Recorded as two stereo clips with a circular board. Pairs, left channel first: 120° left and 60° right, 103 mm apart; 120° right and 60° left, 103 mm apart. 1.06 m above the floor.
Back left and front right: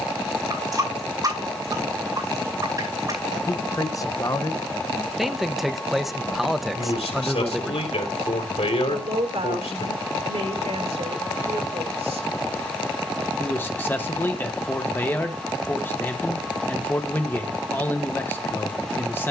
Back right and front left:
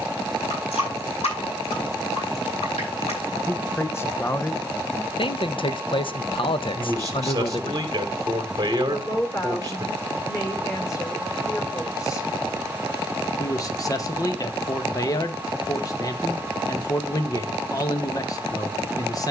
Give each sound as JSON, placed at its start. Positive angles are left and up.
{"t": 0.5, "sound": "a running tap", "azimuth_deg": -110, "distance_m": 5.0}
{"t": 3.5, "sound": "a man speaking", "azimuth_deg": 175, "distance_m": 0.7}
{"t": 5.2, "sound": "a man speaking", "azimuth_deg": -150, "distance_m": 0.8}
{"t": 6.8, "sound": "a man speaking", "azimuth_deg": 115, "distance_m": 2.5}
{"t": 8.8, "sound": "a woman speaking", "azimuth_deg": -65, "distance_m": 2.0}
{"t": 13.4, "sound": "a man speaking", "azimuth_deg": -170, "distance_m": 1.4}